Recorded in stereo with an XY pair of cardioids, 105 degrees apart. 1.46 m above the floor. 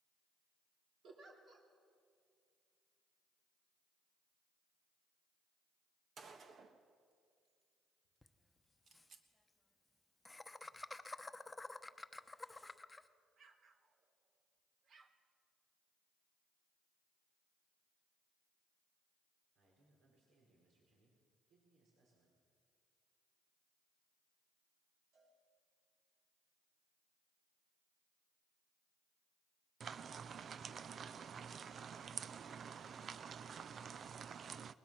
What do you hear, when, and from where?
1.0 s a giggle: 60° right, 3 m
6.2 s a gunshot: 50° right, 1.5 m
8.2 s laughter: 15° left, 1.1 m
13.4 s an explosion: 45° right, 1.4 m
19.6 s a man speaking: 65° right, 4.5 m
25.1 s a cowbell: 70° right, 9.5 m
29.8 s frying: 50° right, 0.5 m